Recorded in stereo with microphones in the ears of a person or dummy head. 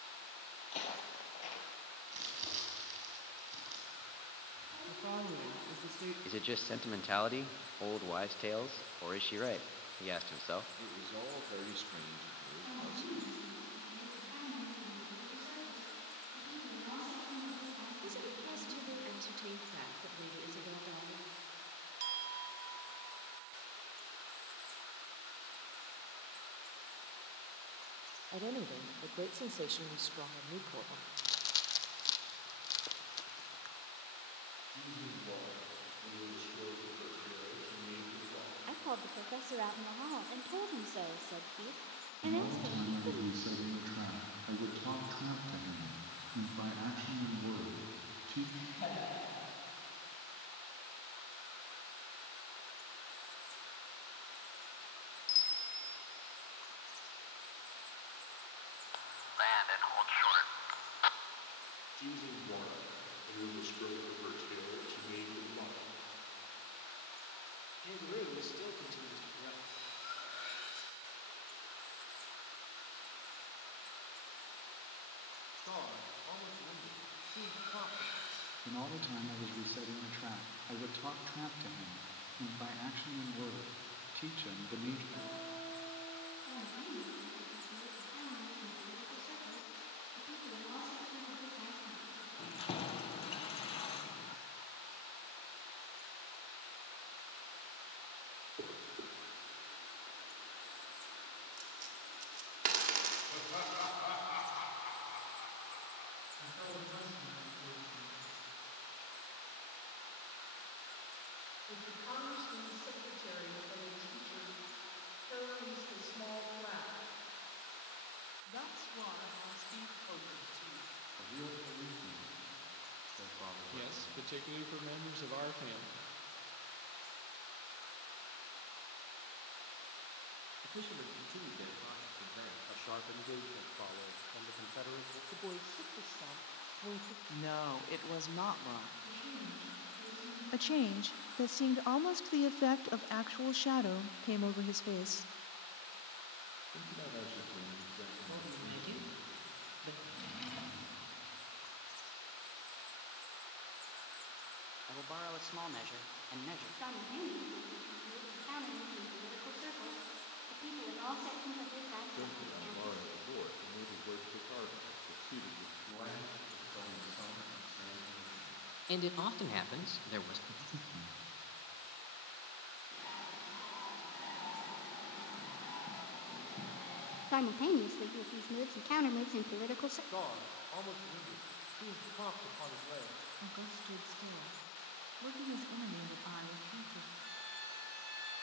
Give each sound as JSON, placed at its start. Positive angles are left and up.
{"t": 0.6, "sound": "footsteps", "side_deg": 35, "distance_m": 3.0}
{"t": 2.1, "sound": "crumpling", "side_deg": -40, "distance_m": 5.0}
{"t": 4.9, "sound": "a woman speaking", "side_deg": -50, "distance_m": 1.1}
{"t": 6.2, "sound": "a man speaking", "side_deg": 10, "distance_m": 0.6}
{"t": 10.8, "sound": "a man speaking", "side_deg": -35, "distance_m": 1.5}
{"t": 12.6, "sound": "a woman speaking", "side_deg": -30, "distance_m": 10.0}
{"t": 18.0, "sound": "a woman speaking", "side_deg": -45, "distance_m": 2.0}
{"t": 22.0, "sound": "a clink", "side_deg": -55, "distance_m": 1.8}
{"t": 28.3, "sound": "a woman speaking", "side_deg": -35, "distance_m": 0.7}
{"t": 31.2, "sound": "a crack", "side_deg": 20, "distance_m": 1.3}
{"t": 34.7, "sound": "a man speaking", "side_deg": -55, "distance_m": 9.0}
{"t": 38.7, "sound": "a woman speaking", "side_deg": -30, "distance_m": 0.7}
{"t": 42.2, "sound": "a man speaking", "side_deg": -75, "distance_m": 2.0}
{"t": 48.5, "sound": "laughter", "side_deg": 45, "distance_m": 8.0}
{"t": 55.3, "sound": "a bicycle bell", "side_deg": 65, "distance_m": 2.5}
{"t": 58.9, "sound": "a man speaking", "side_deg": 45, "distance_m": 0.6}
{"t": 62.0, "sound": "a man speaking", "side_deg": 70, "distance_m": 4.5}
{"t": 67.8, "sound": "a man speaking", "side_deg": 55, "distance_m": 3.5}
{"t": 69.6, "sound": "cutlery clinking", "side_deg": 60, "distance_m": 7.5}
{"t": 75.7, "sound": "a man speaking", "side_deg": 75, "distance_m": 2.5}
{"t": 77.2, "sound": "cutlery clinking", "side_deg": 40, "distance_m": 7.0}
{"t": 78.7, "sound": "a man speaking", "side_deg": -10, "distance_m": 2.0}
{"t": 85.1, "sound": "a guitar", "side_deg": -40, "distance_m": 4.0}
{"t": 86.5, "sound": "a woman speaking", "side_deg": 25, "distance_m": 9.0}
{"t": 92.4, "sound": "keys jangling", "side_deg": 30, "distance_m": 0.7}
{"t": 98.6, "sound": "a dropped coin", "side_deg": -45, "distance_m": 1.5}
{"t": 103.3, "sound": "laughter", "side_deg": 50, "distance_m": 6.0}
{"t": 106.4, "sound": "a woman speaking", "side_deg": -70, "distance_m": 10.0}
{"t": 111.7, "sound": "a woman speaking", "side_deg": 20, "distance_m": 8.5}
{"t": 118.5, "sound": "a woman speaking", "side_deg": 75, "distance_m": 2.5}
{"t": 121.2, "sound": "a man speaking", "side_deg": -15, "distance_m": 3.0}
{"t": 123.7, "sound": "a man speaking", "side_deg": -40, "distance_m": 1.4}
{"t": 130.6, "sound": "a man speaking", "side_deg": -70, "distance_m": 1.8}
{"t": 132.7, "sound": "a man speaking", "side_deg": 85, "distance_m": 1.2}
{"t": 135.3, "sound": "a woman speaking", "side_deg": 5, "distance_m": 1.2}
{"t": 137.3, "sound": "a woman speaking", "side_deg": 60, "distance_m": 0.8}
{"t": 139.0, "sound": "a woman speaking", "side_deg": -70, "distance_m": 10.0}
{"t": 140.5, "sound": "a woman speaking", "side_deg": 70, "distance_m": 0.6}
{"t": 146.7, "sound": "a man speaking", "side_deg": 30, "distance_m": 1.9}
{"t": 148.3, "sound": "a man speaking", "side_deg": -80, "distance_m": 2.5}
{"t": 150.0, "sound": "a drawer", "side_deg": 5, "distance_m": 4.0}
{"t": 154.9, "sound": "a man speaking", "side_deg": 0, "distance_m": 1.0}
{"t": 156.8, "sound": "a woman speaking", "side_deg": -5, "distance_m": 4.0}
{"t": 162.2, "sound": "a man speaking", "side_deg": 75, "distance_m": 1.6}
{"t": 165.8, "sound": "a man speaking", "side_deg": 25, "distance_m": 3.5}
{"t": 168.9, "sound": "a man speaking", "side_deg": 65, "distance_m": 1.1}
{"t": 170.5, "sound": "breathing", "side_deg": -50, "distance_m": 0.8}
{"t": 172.9, "sound": "a bird", "side_deg": 15, "distance_m": 4.0}
{"t": 177.3, "sound": "a woman speaking", "side_deg": 45, "distance_m": 0.8}
{"t": 180.1, "sound": "a man speaking", "side_deg": 30, "distance_m": 2.0}
{"t": 183.4, "sound": "a woman speaking", "side_deg": -75, "distance_m": 1.2}
{"t": 187.2, "sound": "a violin", "side_deg": -80, "distance_m": 5.5}